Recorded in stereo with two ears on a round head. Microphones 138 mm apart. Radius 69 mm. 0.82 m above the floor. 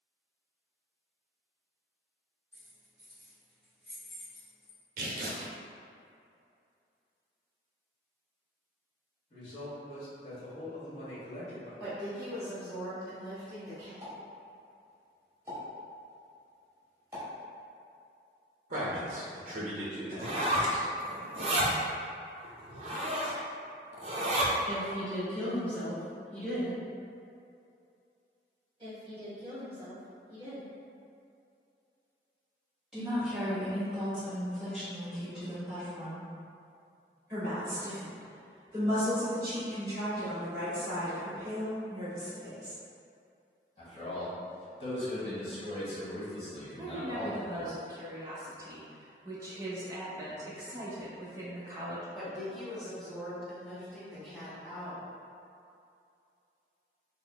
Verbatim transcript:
The result was that the whole of the money collected by But Dickie was absorbed in lifting the cat. Fragments attributed to the If he did kill himself, he did. If he did kill himself, he did. Do not carry any thoughts of infliction with you to the platform. Her mouth stiffened. The muscles of the cheek contracted on the right side of her pale, nervous face. After all, those who have been destroyed so ruthlessly could not know the buzz of curiosity, which his advent excited within the college. But Dickie was absorbed in lifting the cat out.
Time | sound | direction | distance
2.5 | keys jangling | 10° right (ahead or behind) | 2.0 m
5.0 | tearing paper | 60° right (ahead or behind) | 0.7 m
9.3 | a man speaking | 45° left (ahead or behind) | 1.2 m
11.8 | a woman speaking | 20° right (ahead or behind) | 1.5 m
14.0 | a pop | 15° right (ahead or behind) | 1.6 m
18.7 | a man speaking | 50° right (ahead or behind) | 0.6 m
20.2 | a zipper | 40° right (ahead or behind) | 0.6 m
24.7 | a woman speaking | 10° left (ahead or behind) | 1.5 m
28.8 | a woman speaking | 35° right (ahead or behind) | 1.8 m
32.9 | a woman speaking | 5° right (ahead or behind) | 1.3 m
37.3 | a woman speaking | 20° right (ahead or behind) | 1.9 m
43.8 | a man speaking | 40° left (ahead or behind) | 1.2 m
46.8 | a woman speaking | 20° right (ahead or behind) | 0.7 m
52.1 | a woman speaking | centre (ahead or behind) | 1.1 m